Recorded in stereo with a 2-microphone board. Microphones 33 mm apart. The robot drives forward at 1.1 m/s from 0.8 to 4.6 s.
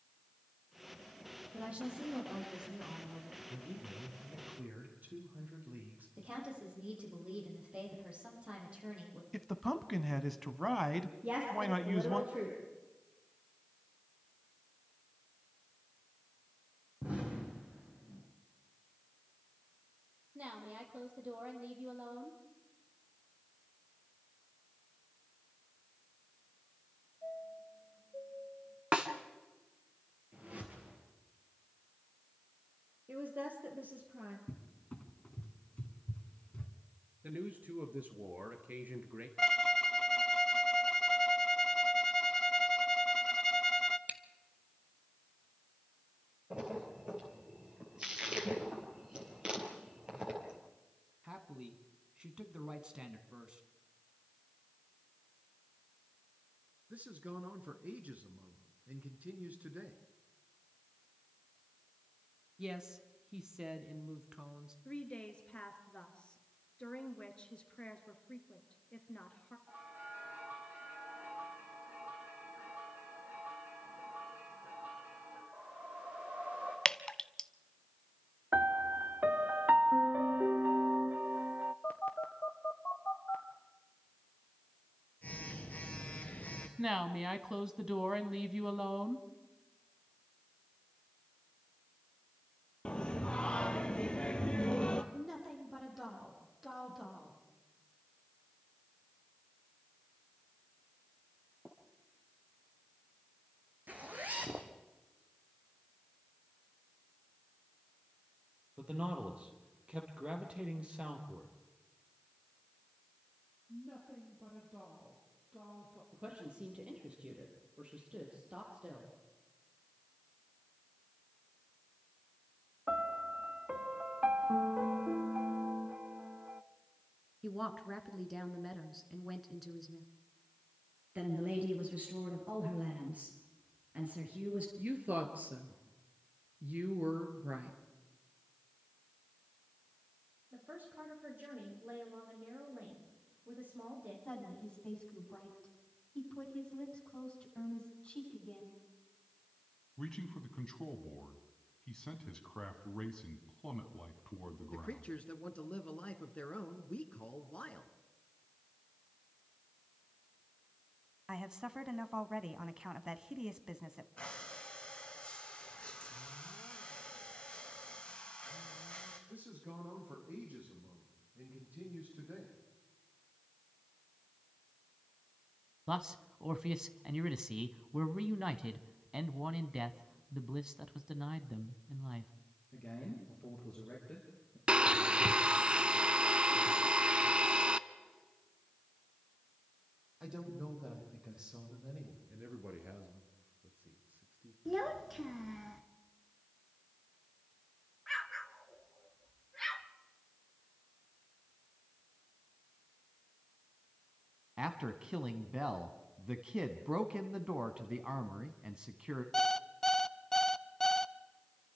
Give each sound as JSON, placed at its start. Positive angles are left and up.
{"t": 1.5, "sound": "a woman speaking", "side_deg": -45, "distance_m": 6.0}
{"t": 3.5, "sound": "a man speaking", "side_deg": -75, "distance_m": 5.0}
{"t": 6.2, "sound": "a woman speaking", "side_deg": -40, "distance_m": 7.5}
{"t": 9.3, "sound": "a man speaking", "side_deg": 5, "distance_m": 1.2}
{"t": 11.2, "sound": "a woman speaking", "side_deg": -55, "distance_m": 5.0}
{"t": 17.0, "sound": "an explosion", "side_deg": -45, "distance_m": 7.0}
{"t": 20.4, "sound": "a woman speaking", "side_deg": -55, "distance_m": 5.0}
{"t": 27.2, "sound": "a chime", "side_deg": 20, "distance_m": 2.5}
{"t": 28.9, "sound": "a snare drum", "side_deg": -30, "distance_m": 1.8}
{"t": 30.3, "sound": "a whoosh", "side_deg": -55, "distance_m": 4.5}
{"t": 33.1, "sound": "a woman speaking", "side_deg": -70, "distance_m": 4.5}
{"t": 34.5, "sound": "a cupboard door", "side_deg": 35, "distance_m": 2.0}
{"t": 37.2, "sound": "a man speaking", "side_deg": -60, "distance_m": 2.5}
{"t": 39.4, "sound": "a violin", "side_deg": 20, "distance_m": 0.6}
{"t": 44.1, "sound": "chewing", "side_deg": -45, "distance_m": 0.8}
{"t": 46.5, "sound": "a splash", "side_deg": -30, "distance_m": 4.5}
{"t": 51.2, "sound": "a man speaking", "side_deg": -25, "distance_m": 2.0}
{"t": 56.9, "sound": "a man speaking", "side_deg": -50, "distance_m": 1.8}
{"t": 62.6, "sound": "a woman speaking", "side_deg": -15, "distance_m": 1.5}
{"t": 64.8, "sound": "a woman speaking", "side_deg": 35, "distance_m": 2.5}
{"t": 69.7, "sound": "a bell", "side_deg": -70, "distance_m": 7.0}
{"t": 75.5, "sound": "a whoosh", "side_deg": -65, "distance_m": 6.5}
{"t": 76.8, "sound": "dripping", "side_deg": 25, "distance_m": 0.6}
{"t": 78.5, "sound": "a piano", "side_deg": -60, "distance_m": 0.7}
{"t": 81.8, "sound": "a phone buzzing", "side_deg": 55, "distance_m": 2.0}
{"t": 86.8, "sound": "a woman speaking", "side_deg": -15, "distance_m": 1.4}
{"t": 92.8, "sound": "singing", "side_deg": 30, "distance_m": 1.6}
{"t": 95.1, "sound": "a woman speaking", "side_deg": -10, "distance_m": 6.0}
{"t": 101.7, "sound": "tapping", "side_deg": -50, "distance_m": 3.5}
{"t": 103.9, "sound": "a zipper", "side_deg": -60, "distance_m": 2.5}
{"t": 108.8, "sound": "a man speaking", "side_deg": -35, "distance_m": 4.0}
{"t": 113.7, "sound": "a woman speaking", "side_deg": -25, "distance_m": 5.0}
{"t": 116.1, "sound": "a woman speaking", "side_deg": -35, "distance_m": 4.5}
{"t": 122.9, "sound": "a piano", "side_deg": -30, "distance_m": 0.7}
{"t": 127.4, "sound": "a woman speaking", "side_deg": 0, "distance_m": 2.0}
{"t": 131.2, "sound": "a woman speaking", "side_deg": -45, "distance_m": 3.5}
{"t": 134.8, "sound": "a woman speaking", "side_deg": -60, "distance_m": 3.0}
{"t": 140.5, "sound": "a woman speaking", "side_deg": -80, "distance_m": 9.0}
{"t": 144.2, "sound": "a woman speaking", "side_deg": 35, "distance_m": 8.0}
{"t": 150.0, "sound": "a man speaking", "side_deg": 20, "distance_m": 1.7}
{"t": 154.7, "sound": "a man speaking", "side_deg": 40, "distance_m": 1.7}
{"t": 161.3, "sound": "a woman speaking", "side_deg": -20, "distance_m": 1.0}
{"t": 164.2, "sound": "breathing", "side_deg": 35, "distance_m": 3.0}
{"t": 169.3, "sound": "a man speaking", "side_deg": -65, "distance_m": 8.0}
{"t": 175.9, "sound": "a man speaking", "side_deg": -20, "distance_m": 1.1}
{"t": 182.7, "sound": "a man speaking", "side_deg": 30, "distance_m": 4.5}
{"t": 184.7, "sound": "a blender", "side_deg": -35, "distance_m": 0.5}
{"t": 190.2, "sound": "a man speaking", "side_deg": -25, "distance_m": 7.0}
{"t": 192.3, "sound": "a man speaking", "side_deg": -65, "distance_m": 3.5}
{"t": 194.7, "sound": "a child speaking", "side_deg": -10, "distance_m": 1.7}
{"t": 198.1, "sound": "an explosion", "side_deg": 10, "distance_m": 0.9}
{"t": 204.6, "sound": "a man speaking", "side_deg": -25, "distance_m": 1.2}
{"t": 209.3, "sound": "an alarm clock", "side_deg": 15, "distance_m": 0.5}